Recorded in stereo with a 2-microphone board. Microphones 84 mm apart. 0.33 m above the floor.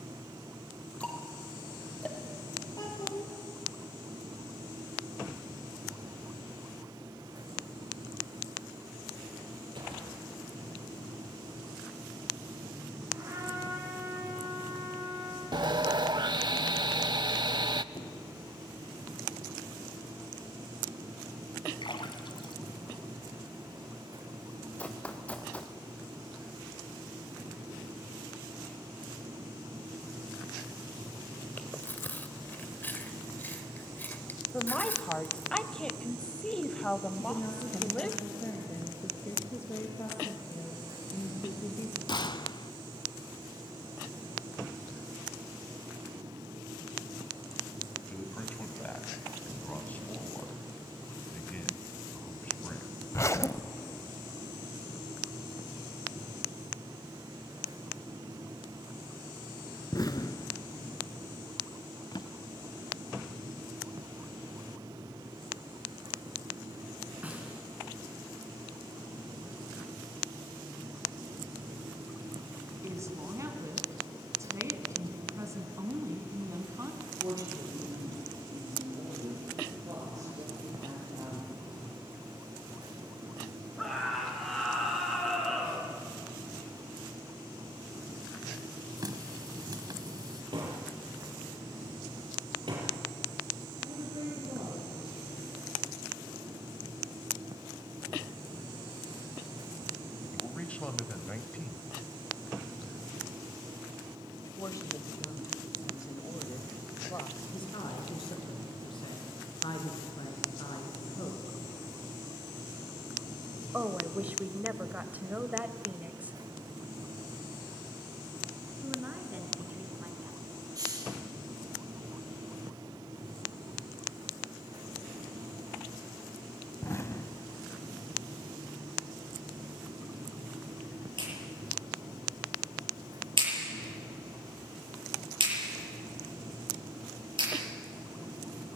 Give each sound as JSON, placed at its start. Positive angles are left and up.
{"t": 1.0, "sound": "ticking", "side_deg": 15, "distance_m": 3.0}
{"t": 2.8, "sound": "a child speaking", "side_deg": 50, "distance_m": 5.5}
{"t": 9.8, "sound": "a gunshot", "side_deg": -80, "distance_m": 9.5}
{"t": 13.1, "sound": "a trumpet", "side_deg": -40, "distance_m": 8.0}
{"t": 15.5, "sound": "sawing", "side_deg": -65, "distance_m": 0.6}
{"t": 17.9, "sound": "a squeak", "side_deg": 65, "distance_m": 2.5}
{"t": 21.8, "sound": "a splash", "side_deg": 70, "distance_m": 1.7}
{"t": 24.8, "sound": "running footsteps", "side_deg": 15, "distance_m": 2.0}
{"t": 31.6, "sound": "chewing", "side_deg": 20, "distance_m": 1.5}
{"t": 34.5, "sound": "a woman speaking", "side_deg": 10, "distance_m": 1.2}
{"t": 37.2, "sound": "a woman speaking", "side_deg": 40, "distance_m": 5.0}
{"t": 42.1, "sound": "a gunshot", "side_deg": 60, "distance_m": 0.5}
{"t": 48.1, "sound": "a man speaking", "side_deg": 20, "distance_m": 2.5}
{"t": 53.1, "sound": "a zipper", "side_deg": 35, "distance_m": 0.8}
{"t": 59.9, "sound": "an explosion", "side_deg": 50, "distance_m": 0.8}
{"t": 62.1, "sound": "a drawer", "side_deg": 60, "distance_m": 1.2}
{"t": 67.2, "sound": "a snare drum", "side_deg": -20, "distance_m": 4.5}
{"t": 72.8, "sound": "a woman speaking", "side_deg": -35, "distance_m": 3.5}
{"t": 77.0, "sound": "a woman speaking", "side_deg": -45, "distance_m": 8.0}
{"t": 83.8, "sound": "a scream", "side_deg": 5, "distance_m": 4.0}
{"t": 89.0, "sound": "a running tap", "side_deg": -50, "distance_m": 1.2}
{"t": 90.5, "sound": "a door slam", "side_deg": -70, "distance_m": 6.0}
{"t": 93.8, "sound": "a woman speaking", "side_deg": -70, "distance_m": 6.0}
{"t": 100.3, "sound": "a man speaking", "side_deg": 15, "distance_m": 1.9}
{"t": 104.4, "sound": "a woman speaking", "side_deg": 40, "distance_m": 1.3}
{"t": 107.5, "sound": "a man speaking", "side_deg": 75, "distance_m": 4.0}
{"t": 113.7, "sound": "a woman speaking", "side_deg": -20, "distance_m": 1.4}
{"t": 118.8, "sound": "a woman speaking", "side_deg": -25, "distance_m": 3.5}
{"t": 120.8, "sound": "a hiss", "side_deg": -50, "distance_m": 3.0}
{"t": 126.8, "sound": "an explosion", "side_deg": 35, "distance_m": 0.6}
{"t": 131.2, "sound": "a clap", "side_deg": -75, "distance_m": 7.5}